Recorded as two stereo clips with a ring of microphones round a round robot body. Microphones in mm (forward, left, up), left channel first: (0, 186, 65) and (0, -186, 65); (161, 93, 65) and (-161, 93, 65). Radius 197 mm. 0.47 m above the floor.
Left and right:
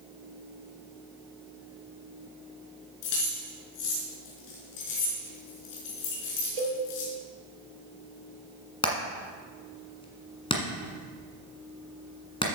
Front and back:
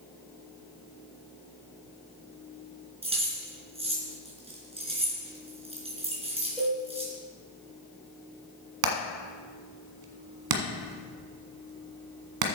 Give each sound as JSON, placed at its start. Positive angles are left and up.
{"t": 3.0, "sound": "keys jangling", "azimuth_deg": 105, "distance_m": 4.0}
{"t": 6.6, "sound": "a cowbell", "azimuth_deg": -90, "distance_m": 5.0}
{"t": 8.8, "sound": "hammering", "azimuth_deg": 165, "distance_m": 1.8}